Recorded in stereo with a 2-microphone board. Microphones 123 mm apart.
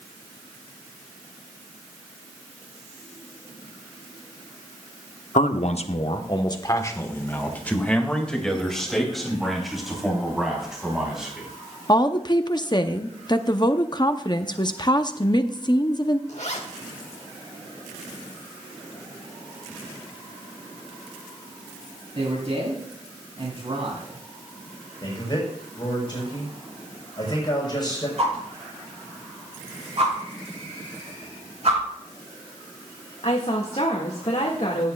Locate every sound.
5.3 s a man speaking: 75° left (ahead or behind), 0.9 m; by 11.5 s 5° right (ahead or behind), 4 m
11.9 s a woman speaking: 35° left (ahead or behind), 0.6 m
16.3 s a zipper: 65° left (ahead or behind), 1.6 m
22.1 s a man speaking: 55° right (ahead or behind), 3 m
25.0 s a man speaking: 35° left (ahead or behind), 6 m
28.2 s a whoosh: 60° right (ahead or behind), 7.5 m
33.2 s a woman speaking: 55° left (ahead or behind), 1.7 m